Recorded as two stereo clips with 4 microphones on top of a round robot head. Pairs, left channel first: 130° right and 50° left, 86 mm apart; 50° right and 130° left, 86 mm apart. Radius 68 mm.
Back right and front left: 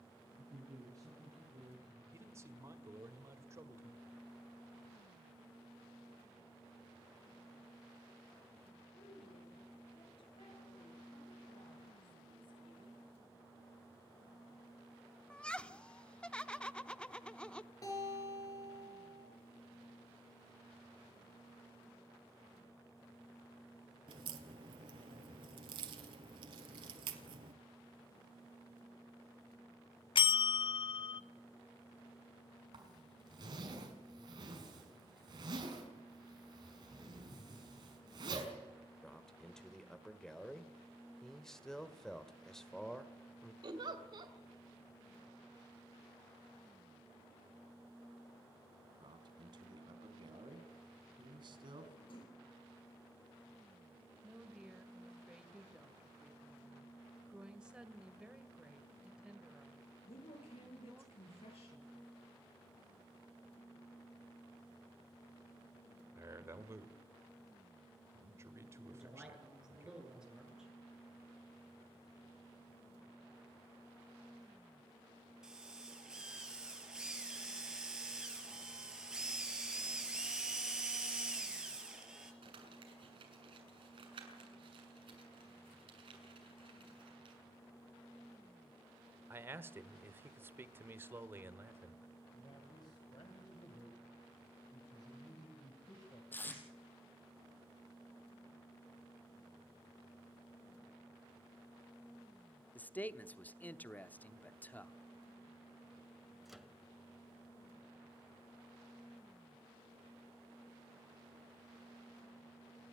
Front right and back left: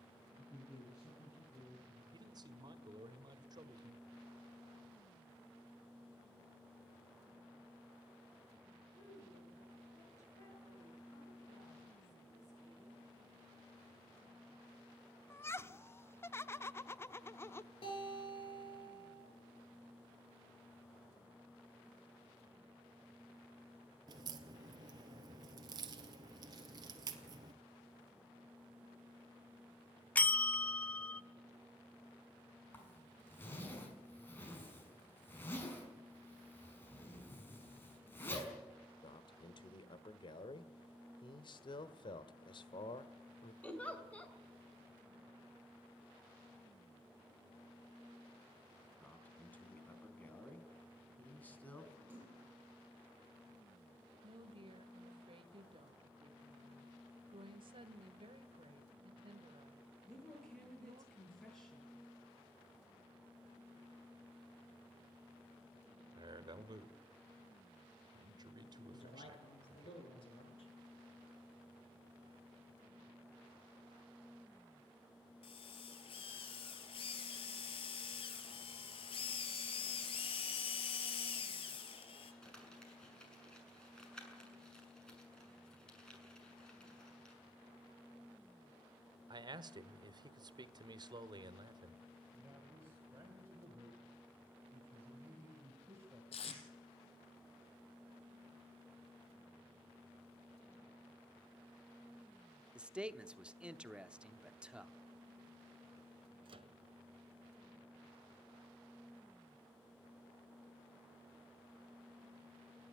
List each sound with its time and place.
0.3 s a man speaking: straight ahead, 5 m; by 2.0 s 10° right, 6 m
2.1 s a man speaking: 105° left, 2 m
8.9 s a woman speaking: 105° right, 8.5 m
15.3 s laughter: 60° right, 0.8 m
17.8 s a guitar: 80° right, 7.5 m
24.1 s a crack: 85° left, 2.5 m
30.1 s a bell: 125° right, 0.6 m
32.7 s a zipper: 15° left, 6 m
39.0 s a man speaking: 45° right, 1.4 m
43.6 s a giggle: 20° left, 3 m
49.0 s a man speaking: 20° left, 3.5 m
52.1 s a splash: 160° right, 10 m
54.2 s a woman speaking: 130° left, 1.7 m
60.0 s a woman speaking: 135° right, 8.5 m
66.2 s a man speaking: 105° left, 2.0 m
68.9 s a man speaking: 30° right, 7.5 m
75.4 s a drill: 30° right, 4 m
82.4 s crumpling: 30° left, 6.5 m
89.3 s a man speaking: 110° left, 1.2 m
92.3 s a man speaking: 170° right, 3 m
96.3 s tape being pulled: 60° right, 4 m
102.8 s a man speaking: 170° right, 0.9 m
106.5 s a microwave: 140° left, 1.6 m